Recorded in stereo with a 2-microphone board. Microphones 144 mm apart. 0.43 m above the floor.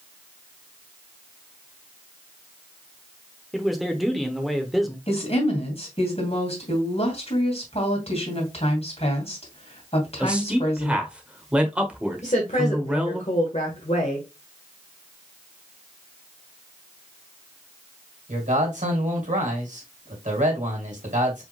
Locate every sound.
3.5 s a man speaking: centre (ahead or behind), 0.9 m
5.1 s a woman speaking: 45° left (ahead or behind), 2.5 m
10.2 s a man speaking: 10° right (ahead or behind), 1.2 m
12.2 s a woman speaking: 50° left (ahead or behind), 1.4 m
18.3 s a man speaking: 60° right (ahead or behind), 2.5 m